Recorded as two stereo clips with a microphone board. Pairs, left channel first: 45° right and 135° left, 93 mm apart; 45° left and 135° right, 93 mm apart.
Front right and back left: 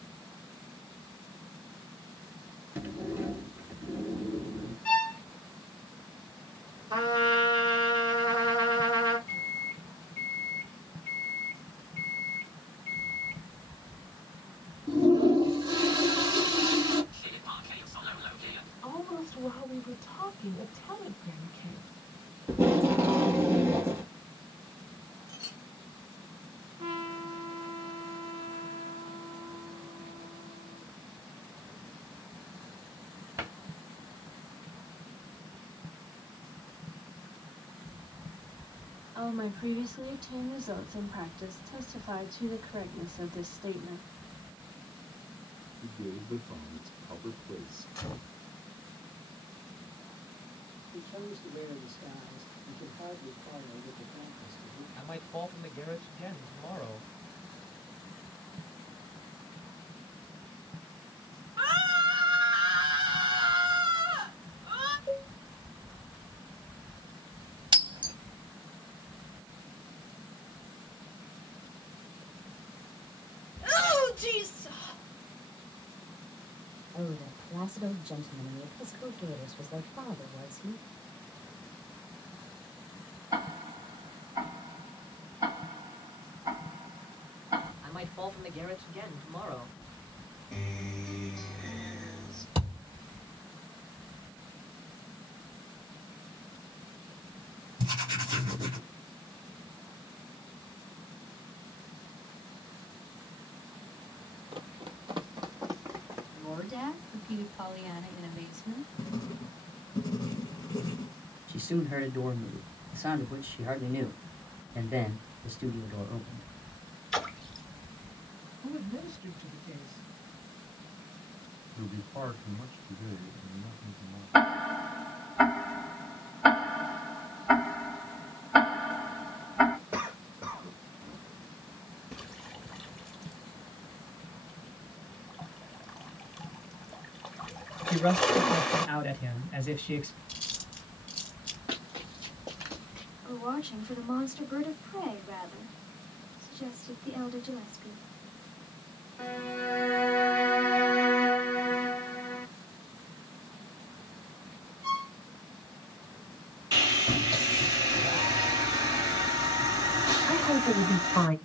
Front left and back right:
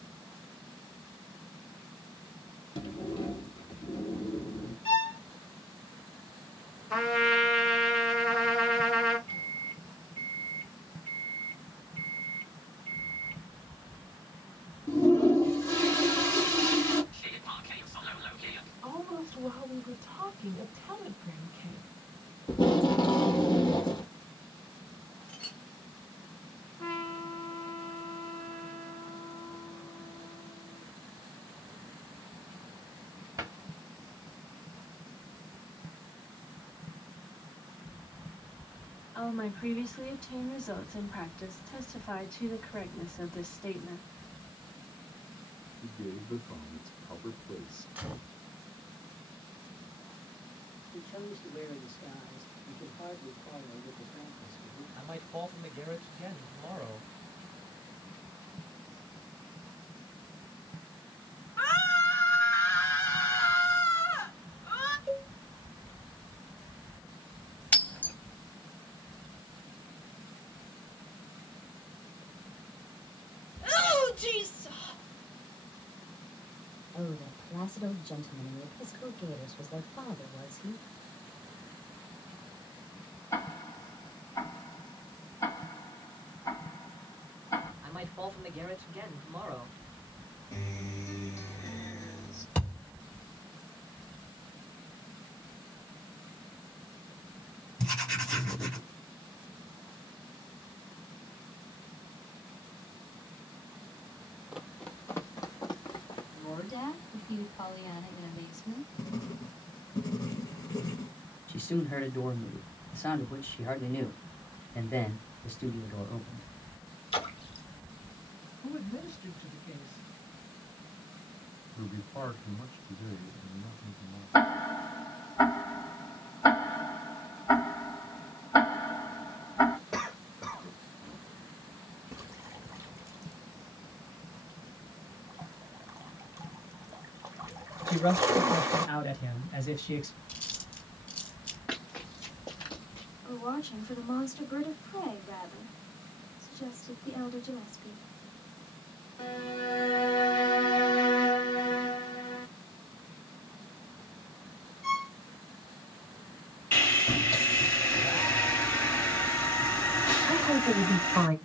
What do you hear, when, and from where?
2.8 s a sliding door: 70° left, 1.2 m
4.8 s a violin: 30° left, 0.8 m
6.9 s a trumpet: 140° left, 2.5 m
9.3 s a microwave: 10° right, 1.0 m
14.9 s a toilet flushing: 100° left, 2.5 m
17.1 s whispering: 115° left, 1.8 m
18.8 s a woman speaking: 90° right, 1.2 m
22.5 s tape being pulled: 75° left, 0.8 m
25.3 s a clink: 115° left, 1.1 m
26.8 s a trumpet: 115° left, 1.3 m
33.4 s a cupboard door: 175° right, 0.7 m
39.1 s a woman speaking: 120° left, 2 m
45.8 s a man speaking: 120° left, 1.8 m
48.0 s a gunshot: 70° right, 0.8 m
50.9 s a man speaking: 95° left, 1.4 m
54.9 s a man speaking: 95° right, 1.1 m
61.6 s a scream: 105° left, 2.5 m
65.1 s a cowbell: 55° right, 0.7 m
67.7 s breaking glass: 115° left, 0.7 m
73.6 s a shout: 5° right, 0.9 m
76.9 s a woman speaking: 95° left, 1.5 m
83.3 s ticking: 95° left, 2.0 m
87.8 s a man speaking: 170° right, 1.1 m
90.5 s a guitar: 35° left, 1.1 m
92.5 s a thud: 120° left, 2 m
97.8 s writing: 125° left, 2 m
104.5 s running footsteps: 145° left, 0.7 m; by 106.2 s 75° left, 1.2 m
106.3 s a woman speaking: 60° left, 1.5 m
109.0 s writing: straight ahead, 0.5 m
111.5 s a man speaking: 95° left, 1.4 m
117.1 s a splash: 40° left, 0.9 m
118.6 s a woman speaking: 95° left, 2 m
121.8 s a man speaking: 95° left, 1.7 m
124.3 s ticking: 40° left, 1.0 m
129.9 s a cough: 125° left, 1.1 m
132.1 s a splash: 130° right, 0.6 m
137.9 s a man speaking: 20° left, 1.6 m
140.3 s chewing: 10° left, 0.8 m
141.7 s running footsteps: 130° left, 1.6 m; by 143.1 s 45° left, 1.1 m
143.2 s a woman speaking: 70° left, 1.8 m
149.2 s a violin: 25° left, 0.9 m
154.8 s a violin: 135° left, 1.3 m
156.7 s sawing: 110° left, 2 m
160.3 s a woman speaking: 110° right, 1.0 m